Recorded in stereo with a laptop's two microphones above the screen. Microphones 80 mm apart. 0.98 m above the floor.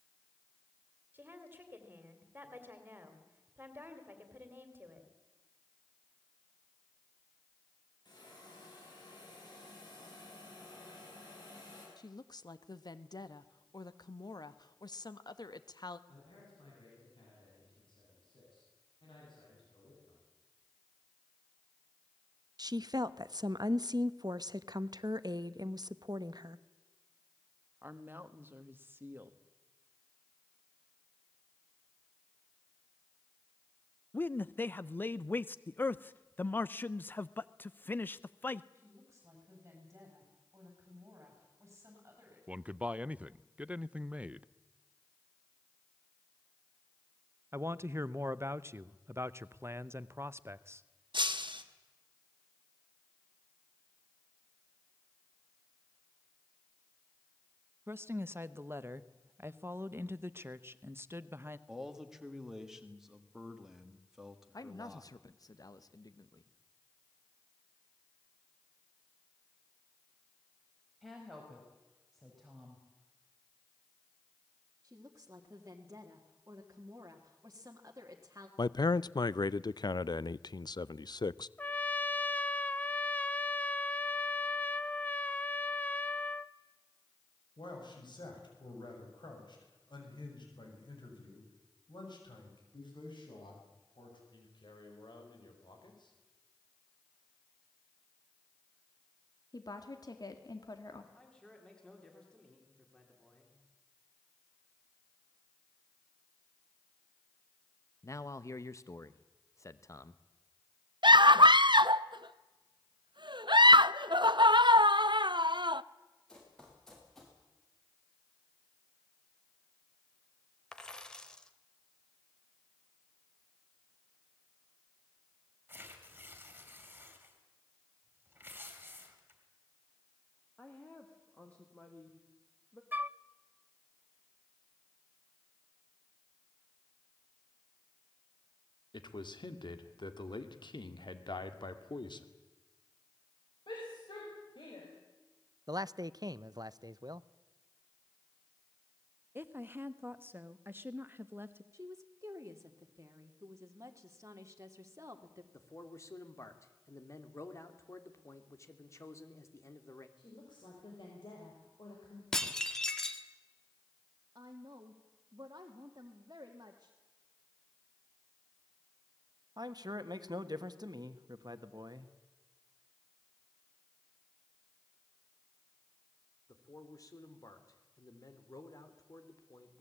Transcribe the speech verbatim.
She has a trick in hand, that much I know, but I'm darned if I can put a name to it. She looks like the Vendetta, or the Camorra, or some other Italian... My parents migrated to Canada in eighteen seventy-six, and I decided to go with them. She felt that some unseen force had come to her aid and was supporting her. Our mountains are his seal. When they have laid waste the earth, the Martians have but to finish the fight. She looks like the Vendetta, or the Camorra, or some other... One could buy anything, get anything made. I want to hear more about you, about your plans and prospects. Thrusting aside the letter, I followed into the church and stood behind... All the tribulations of Birdland fell to her lot. I'm not a serpent, said Alice indignantly. Can't help it, said Tom. She looks like the Vendetta, or the Camorra, or some other Italian... My parents migrated to Canada in eighteen seventy-six. While she sat, or rather crouched, unhinged by the interview, lunchtime... If they shot, porch you carry them around in your pockets? He bought her ticket and put her on... I'm sure it makes no difference to me, replied the boy. Now I'll hear your story, said Tom. I have, answered Marie, but... It was hinted that the late king had died by poison. Mister Peanut! The last day came, as last days will. If I had thought so, I should not have left it. She was furious at the fairy, who was as much astonished as herself at the... The four were soon embarked, and the men rowed out toward the point which had been chosen as the end of the race. She looks like the Vendetta, or the... I know, but I want them very much. I'm sure it makes no difference to me, replied the boy. The four were soon embarked, and the men rowed out toward the point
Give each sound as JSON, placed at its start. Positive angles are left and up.
{"t": 1.1, "sound": "a woman speaking", "side_deg": -25, "distance_m": 2.5}
{"t": 8.1, "sound": "a hiss", "side_deg": 60, "distance_m": 9.0}
{"t": 12.0, "sound": "a woman speaking", "side_deg": 60, "distance_m": 1.2}
{"t": 16.1, "sound": "a man speaking", "side_deg": 90, "distance_m": 10.0}
{"t": 22.6, "sound": "a woman speaking", "side_deg": -55, "distance_m": 1.0}
{"t": 27.8, "sound": "a woman speaking", "side_deg": -30, "distance_m": 1.2}
{"t": 34.1, "sound": "a man speaking", "side_deg": 25, "distance_m": 0.5}
{"t": 38.8, "sound": "a woman speaking", "side_deg": -30, "distance_m": 8.5}
{"t": 42.5, "sound": "a man speaking", "side_deg": -15, "distance_m": 0.6}
{"t": 47.5, "sound": "a man speaking", "side_deg": -35, "distance_m": 0.6}
{"t": 51.1, "sound": "breaking glass", "side_deg": -85, "distance_m": 1.6}
{"t": 57.9, "sound": "a woman speaking", "side_deg": -30, "distance_m": 0.7}
{"t": 61.7, "sound": "a man speaking", "side_deg": -5, "distance_m": 1.6}
{"t": 64.5, "sound": "a man speaking", "side_deg": 50, "distance_m": 1.3}
{"t": 71.0, "sound": "a woman speaking", "side_deg": 0, "distance_m": 4.5}
{"t": 74.8, "sound": "a woman speaking", "side_deg": -35, "distance_m": 1.5}
{"t": 78.6, "sound": "a man speaking", "side_deg": 60, "distance_m": 0.5}
{"t": 81.6, "sound": "a trumpet", "side_deg": 20, "distance_m": 0.7}
{"t": 87.6, "sound": "a man speaking", "side_deg": 70, "distance_m": 7.0}
{"t": 92.7, "sound": "a man speaking", "side_deg": 75, "distance_m": 8.5}
{"t": 94.3, "sound": "a man speaking", "side_deg": 70, "distance_m": 5.0}
{"t": 99.5, "sound": "a woman speaking", "side_deg": 55, "distance_m": 2.5}
{"t": 101.1, "sound": "a man speaking", "side_deg": 10, "distance_m": 3.5}
{"t": 108.0, "sound": "a man speaking", "side_deg": 40, "distance_m": 0.7}
{"t": 111.0, "sound": "a scream", "side_deg": -75, "distance_m": 0.8}
{"t": 116.3, "sound": "running footsteps", "side_deg": 10, "distance_m": 8.5}
{"t": 120.7, "sound": "a dropped coin", "side_deg": 10, "distance_m": 1.9}
{"t": 125.7, "sound": "tearing paper", "side_deg": -25, "distance_m": 3.0}
{"t": 130.6, "sound": "a woman speaking", "side_deg": 15, "distance_m": 1.9}
{"t": 132.9, "sound": "a flute", "side_deg": -25, "distance_m": 0.5}
{"t": 138.9, "sound": "a man speaking", "side_deg": 75, "distance_m": 2.0}
{"t": 143.7, "sound": "a shout", "side_deg": 80, "distance_m": 5.5}
{"t": 145.7, "sound": "a man speaking", "side_deg": -55, "distance_m": 0.6}
{"t": 149.3, "sound": "a woman speaking", "side_deg": -30, "distance_m": 1.0}
{"t": 151.7, "sound": "a woman speaking", "side_deg": -40, "distance_m": 2.5}
{"t": 155.5, "sound": "a man speaking", "side_deg": 40, "distance_m": 2.5}
{"t": 160.2, "sound": "a woman speaking", "side_deg": 75, "distance_m": 5.5}
{"t": 162.3, "sound": "dishes clattering", "side_deg": 5, "distance_m": 1.5}
{"t": 164.3, "sound": "a woman speaking", "side_deg": -55, "distance_m": 1.9}
{"t": 169.6, "sound": "a man speaking", "side_deg": -60, "distance_m": 1.3}
{"t": 176.5, "sound": "a man speaking", "side_deg": 50, "distance_m": 3.0}